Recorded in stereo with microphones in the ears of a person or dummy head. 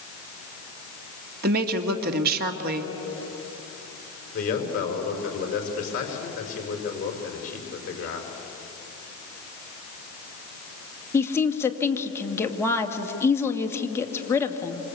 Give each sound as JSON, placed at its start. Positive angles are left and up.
{"t": 1.4, "sound": "a woman speaking", "side_deg": -55, "distance_m": 2.5}
{"t": 4.3, "sound": "a man speaking", "side_deg": 50, "distance_m": 4.5}
{"t": 11.1, "sound": "a woman speaking", "side_deg": 15, "distance_m": 2.0}